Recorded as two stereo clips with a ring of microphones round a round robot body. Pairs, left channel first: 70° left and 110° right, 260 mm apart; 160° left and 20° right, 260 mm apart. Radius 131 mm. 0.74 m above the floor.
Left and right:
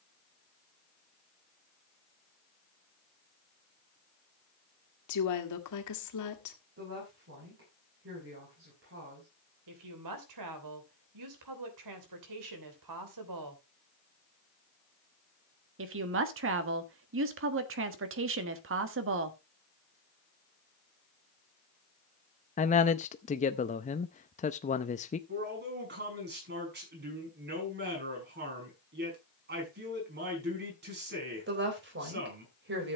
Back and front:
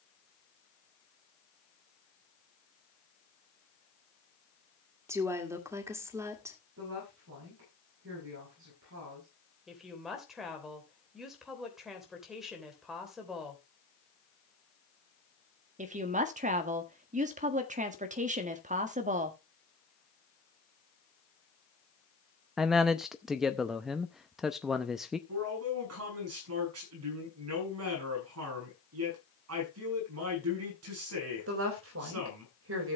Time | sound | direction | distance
5.1 | a woman speaking | 55° left | 1.8 m
6.8 | a woman speaking | 65° right | 6.5 m
9.7 | a woman speaking | 110° right | 3 m
15.8 | a woman speaking | 80° right | 1.5 m
22.6 | a man speaking | 65° left | 0.6 m
25.3 | a man speaking | 60° right | 6 m
31.5 | a woman speaking | 65° right | 4 m